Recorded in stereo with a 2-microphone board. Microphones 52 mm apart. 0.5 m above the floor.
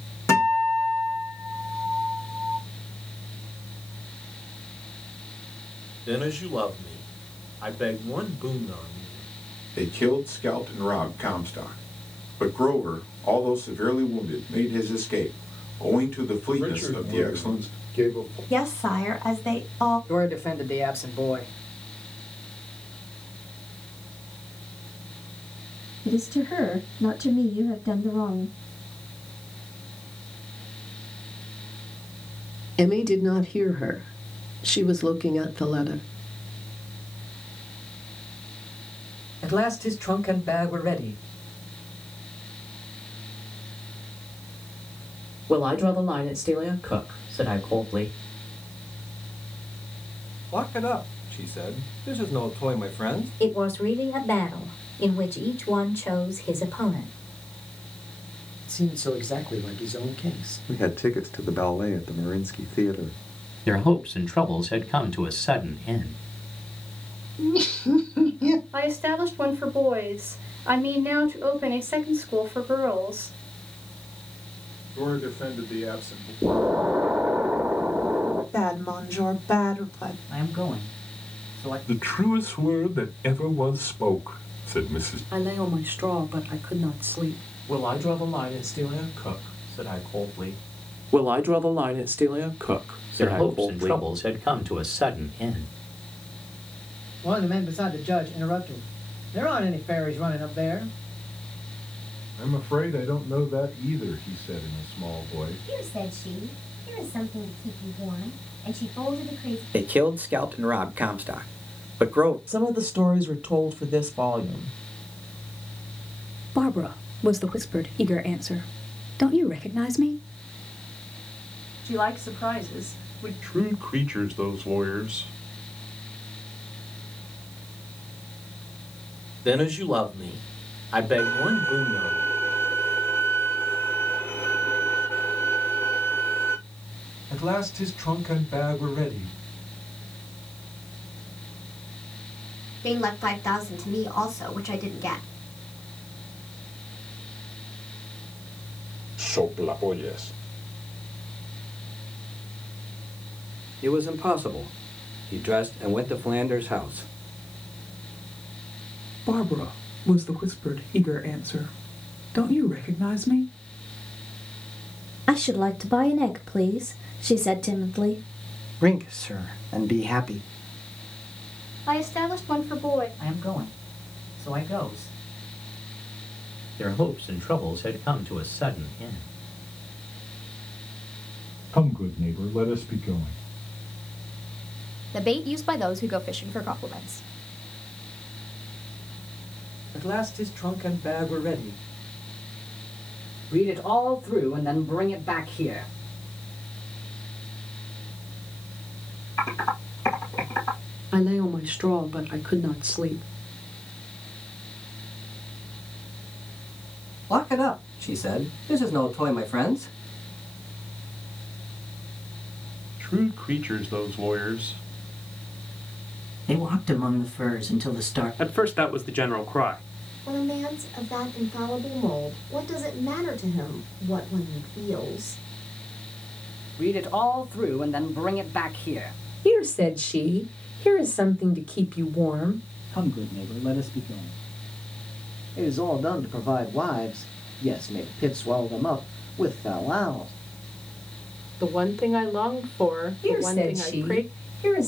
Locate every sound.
0.3 s a guitar: 60° left (ahead or behind), 3 m
6.1 s a man speaking: 5° right (ahead or behind), 1.3 m
9.8 s a man speaking: 45° left (ahead or behind), 3 m
16.6 s a man speaking: 35° left (ahead or behind), 2.5 m
18.5 s a woman speaking: 60° left (ahead or behind), 2.5 m
20.1 s a man speaking: 50° left (ahead or behind), 1.2 m
26.1 s a woman speaking: 70° left (ahead or behind), 4 m
32.8 s a woman speaking: 10° left (ahead or behind), 1.0 m
39.4 s a man speaking: 65° left (ahead or behind), 2.5 m
45.5 s a woman speaking: centre (ahead or behind), 1.6 m
50.5 s a man speaking: 35° left (ahead or behind), 1.2 m
53.4 s a woman speaking: 50° left (ahead or behind), 1.7 m
58.6 s a man speaking: 25° left (ahead or behind), 1.3 m
60.7 s a man speaking: 45° left (ahead or behind), 1.0 m
63.7 s a man speaking: 20° left (ahead or behind), 1.2 m
67.4 s laughter: 20° left (ahead or behind), 1.3 m
68.7 s a woman speaking: 35° right (ahead or behind), 1.2 m
75.0 s a man speaking: 50° left (ahead or behind), 2 m
76.4 s an explosion: 25° right (ahead or behind), 0.9 m
78.5 s a woman speaking: 50° left (ahead or behind), 1.7 m
80.3 s a man speaking: 20° left (ahead or behind), 2.5 m
81.9 s a man speaking: 40° left (ahead or behind), 1.3 m
85.3 s a woman speaking: 40° right (ahead or behind), 1.0 m
87.7 s a woman speaking: 70° left (ahead or behind), 2.5 m
91.1 s a woman speaking: 40° right (ahead or behind), 0.8 m
93.2 s a man speaking: 5° right (ahead or behind), 1.1 m
97.2 s a man speaking: 20° left (ahead or behind), 1.7 m
102.4 s a man speaking: 35° left (ahead or behind), 1.6 m
105.7 s a woman speaking: 30° left (ahead or behind), 3 m
109.7 s a man speaking: 30° right (ahead or behind), 0.8 m
112.5 s a woman speaking: 25° right (ahead or behind), 0.9 m
116.5 s a woman speaking: centre (ahead or behind), 0.8 m
121.8 s a woman speaking: 55° left (ahead or behind), 3 m
123.4 s a man speaking: 15° right (ahead or behind), 1.1 m
129.4 s a man speaking: 10° right (ahead or behind), 1.2 m
131.2 s a violin: 45° left (ahead or behind), 0.9 m
137.3 s a man speaking: 65° left (ahead or behind), 4.5 m
142.8 s a woman speaking: 70° left (ahead or behind), 3.5 m
149.2 s a man speaking: 5° right (ahead or behind), 0.7 m
153.8 s a man speaking: 30° right (ahead or behind), 0.9 m
159.3 s a woman speaking: 35° left (ahead or behind), 1.4 m
165.3 s a woman speaking: 10° left (ahead or behind), 0.8 m
168.8 s a man speaking: 15° left (ahead or behind), 0.9 m
171.9 s a woman speaking: 60° left (ahead or behind), 1.9 m
173.2 s a man speaking: 55° left (ahead or behind), 4 m
176.8 s a man speaking: 35° left (ahead or behind), 1.7 m
181.7 s a man speaking: 25° left (ahead or behind), 1.6 m
185.1 s a woman speaking: centre (ahead or behind), 0.7 m
189.9 s a man speaking: 50° left (ahead or behind), 1.4 m
193.5 s a man speaking: 55° left (ahead or behind), 3 m
199.4 s typing on a keyboard: 70° left (ahead or behind), 4 m
201.1 s a woman speaking: 25° right (ahead or behind), 0.9 m
207.3 s a man speaking: 70° left (ahead or behind), 3 m
213.0 s a man speaking: 25° right (ahead or behind), 0.8 m
216.5 s a man speaking: 20° left (ahead or behind), 3 m
218.4 s a man speaking: 35° left (ahead or behind), 0.9 m
220.3 s a woman speaking: 55° left (ahead or behind), 2.5 m
226.8 s a man speaking: 30° left (ahead or behind), 0.8 m
229.4 s a woman speaking: 25° left (ahead or behind), 1.4 m
232.9 s a man speaking: 60° left (ahead or behind), 3.5 m
235.6 s a man speaking: 20° left (ahead or behind), 0.8 m
241.6 s a woman speaking: centre (ahead or behind), 1.2 m
243.2 s a woman speaking: 65° left (ahead or behind), 3.5 m